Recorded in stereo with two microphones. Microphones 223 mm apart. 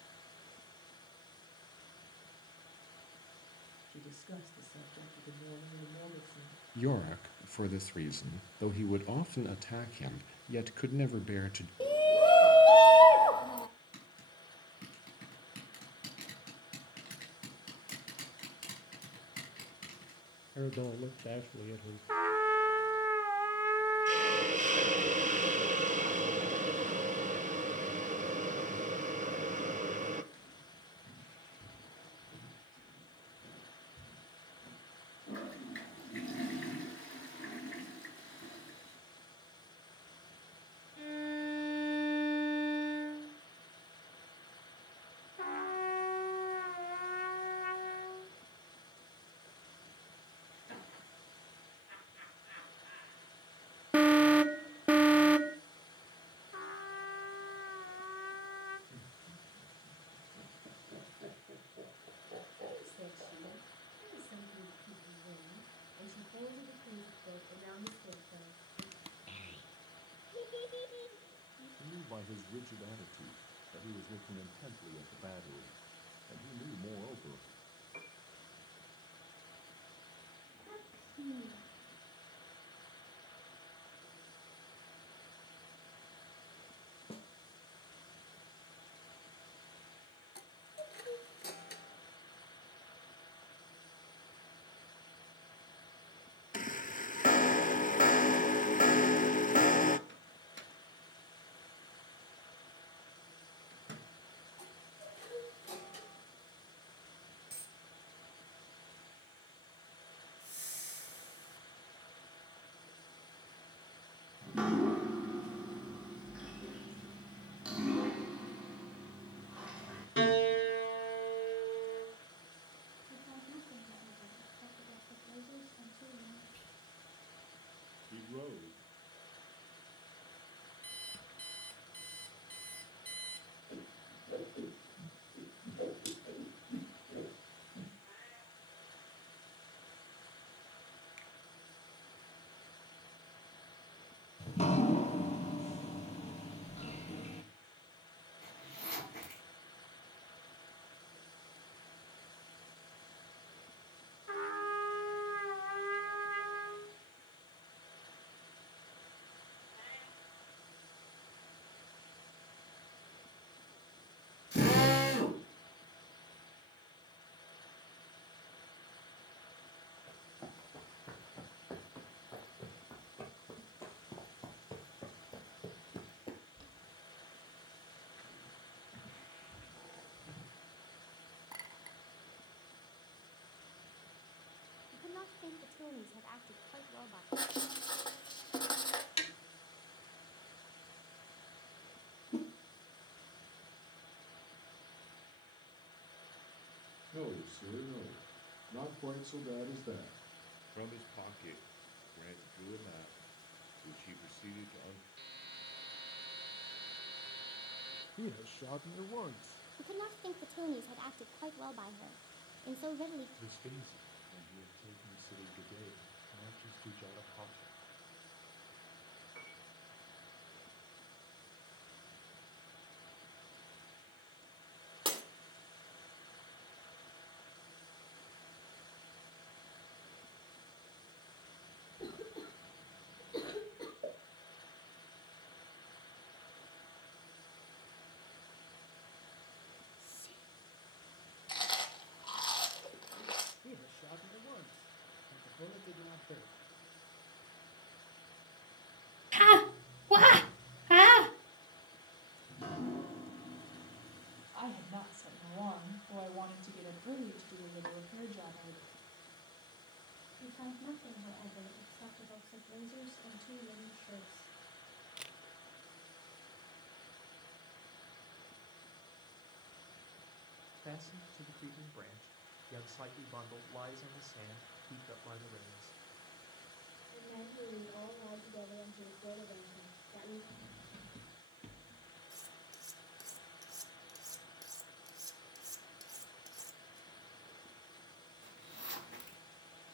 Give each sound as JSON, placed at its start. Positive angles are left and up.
{"t": 3.9, "sound": "a woman speaking", "side_deg": 75, "distance_m": 2.0}
{"t": 6.8, "sound": "a man speaking", "side_deg": 40, "distance_m": 0.7}
{"t": 11.8, "sound": "a shout", "side_deg": 20, "distance_m": 0.6}
{"t": 13.9, "sound": "tapping", "side_deg": 40, "distance_m": 5.5}
{"t": 20.6, "sound": "a man speaking", "side_deg": 40, "distance_m": 0.6}
{"t": 22.1, "sound": "a trumpet", "side_deg": -10, "distance_m": 0.8}
{"t": 24.1, "sound": "a hiss", "side_deg": -35, "distance_m": 0.9}
{"t": 30.3, "sound": "footsteps", "side_deg": 60, "distance_m": 4.0}
{"t": 35.3, "sound": "a toilet flushing", "side_deg": 65, "distance_m": 4.5}
{"t": 41.0, "sound": "a violin", "side_deg": 40, "distance_m": 4.5}
{"t": 45.4, "sound": "a trumpet", "side_deg": 40, "distance_m": 1.1}
{"t": 50.5, "sound": "laughter", "side_deg": 60, "distance_m": 3.5}
{"t": 53.9, "sound": "an alarm", "side_deg": -5, "distance_m": 0.6}
{"t": 56.5, "sound": "a trumpet", "side_deg": 70, "distance_m": 0.7}
{"t": 58.9, "sound": "laughter", "side_deg": -50, "distance_m": 3.5}
{"t": 62.7, "sound": "a woman speaking", "side_deg": -70, "distance_m": 3.0}
{"t": 67.9, "sound": "tapping", "side_deg": -25, "distance_m": 0.7}
{"t": 69.3, "sound": "a child speaking", "side_deg": 30, "distance_m": 0.9}
{"t": 71.8, "sound": "a man speaking", "side_deg": -15, "distance_m": 1.2}
{"t": 77.9, "sound": "a piano", "side_deg": -35, "distance_m": 1.1}
{"t": 80.5, "sound": "a child speaking", "side_deg": -15, "distance_m": 2.5}
{"t": 87.1, "sound": "a snare drum", "side_deg": 25, "distance_m": 0.9}
{"t": 90.3, "sound": "a chime", "side_deg": 45, "distance_m": 0.9}
{"t": 96.5, "sound": "a chime", "side_deg": 40, "distance_m": 0.5}
{"t": 100.1, "sound": "a microwave", "side_deg": -55, "distance_m": 1.4}
{"t": 104.6, "sound": "a chime", "side_deg": 35, "distance_m": 6.5}
{"t": 107.5, "sound": "a dropped coin", "side_deg": -45, "distance_m": 2.0}
{"t": 110.4, "sound": "a whoosh", "side_deg": 55, "distance_m": 3.5}
{"t": 114.4, "sound": "dripping", "side_deg": -5, "distance_m": 2.5}
{"t": 120.2, "sound": "a piano", "side_deg": 65, "distance_m": 3.0}
{"t": 123.1, "sound": "a woman speaking", "side_deg": -15, "distance_m": 4.0}
{"t": 126.5, "sound": "whispering", "side_deg": -30, "distance_m": 3.0}
{"t": 128.1, "sound": "a man speaking", "side_deg": -30, "distance_m": 1.5}
{"t": 130.8, "sound": "an alarm clock", "side_deg": 5, "distance_m": 0.9}
{"t": 133.7, "sound": "a whoosh", "side_deg": 75, "distance_m": 4.0}
{"t": 138.0, "sound": "a cat meowing", "side_deg": 10, "distance_m": 5.0}
{"t": 141.2, "sound": "a finger snap", "side_deg": -55, "distance_m": 1.4}
{"t": 144.4, "sound": "dripping", "side_deg": 30, "distance_m": 0.8}
{"t": 148.4, "sound": "a zipper", "side_deg": 45, "distance_m": 6.0}
{"t": 154.3, "sound": "a trumpet", "side_deg": 85, "distance_m": 3.0}
{"t": 159.7, "sound": "a cat meowing", "side_deg": 25, "distance_m": 1.0}
{"t": 164.5, "sound": "a drill", "side_deg": 50, "distance_m": 5.0}
{"t": 170.1, "sound": "running footsteps", "side_deg": 5, "distance_m": 5.0}
{"t": 176.6, "sound": "boiling", "side_deg": -20, "distance_m": 4.0}
{"t": 178.2, "sound": "footsteps", "side_deg": 0, "distance_m": 7.0}
{"t": 181.5, "sound": "a clink", "side_deg": -15, "distance_m": 0.5}
{"t": 184.9, "sound": "a woman speaking", "side_deg": 10, "distance_m": 1.3}
{"t": 187.3, "sound": "writing", "side_deg": 20, "distance_m": 1.3}
{"t": 189.2, "sound": "tapping", "side_deg": 25, "distance_m": 1.6}
{"t": 192.3, "sound": "a whoosh", "side_deg": 30, "distance_m": 1.0}
{"t": 197.1, "sound": "a man speaking", "side_deg": -20, "distance_m": 3.5}
{"t": 200.8, "sound": "a man speaking", "side_deg": 45, "distance_m": 1.0}
{"t": 205.2, "sound": "a buzzer", "side_deg": -50, "distance_m": 1.6}
{"t": 208.2, "sound": "a man speaking", "side_deg": 30, "distance_m": 0.5}
{"t": 209.8, "sound": "a woman speaking", "side_deg": -20, "distance_m": 0.8}
{"t": 213.4, "sound": "a man speaking", "side_deg": -10, "distance_m": 1.5}
{"t": 219.3, "sound": "a piano", "side_deg": -60, "distance_m": 2.5}
{"t": 225.1, "sound": "breaking glass", "side_deg": -20, "distance_m": 1.9}
{"t": 232.0, "sound": "a cough", "side_deg": 20, "distance_m": 1.0}
{"t": 234.0, "sound": "a pop", "side_deg": -55, "distance_m": 2.5}
{"t": 240.0, "sound": "whispering", "side_deg": 25, "distance_m": 0.7}
{"t": 241.5, "sound": "chewing", "side_deg": 20, "distance_m": 1.2}
{"t": 243.6, "sound": "a man speaking", "side_deg": 35, "distance_m": 1.3}
{"t": 249.3, "sound": "a scream", "side_deg": -35, "distance_m": 1.2}
{"t": 252.5, "sound": "dripping", "side_deg": 25, "distance_m": 3.5}
{"t": 254.5, "sound": "a woman speaking", "side_deg": -25, "distance_m": 3.5}
{"t": 257.9, "sound": "a snare drum", "side_deg": -65, "distance_m": 0.6}
{"t": 260.4, "sound": "a woman speaking", "side_deg": 20, "distance_m": 3.5}
{"t": 265.2, "sound": "a camera shutter", "side_deg": -5, "distance_m": 0.5}
{"t": 270.9, "sound": "a man speaking", "side_deg": -15, "distance_m": 1.5}
{"t": 277.1, "sound": "a woman speaking", "side_deg": 45, "distance_m": 6.5}
{"t": 280.5, "sound": "cutlery clinking", "side_deg": -30, "distance_m": 1.3}
{"t": 282.3, "sound": "cutlery clinking", "side_deg": -15, "distance_m": 1.1}
{"t": 288.4, "sound": "a zipper", "side_deg": -55, "distance_m": 3.5}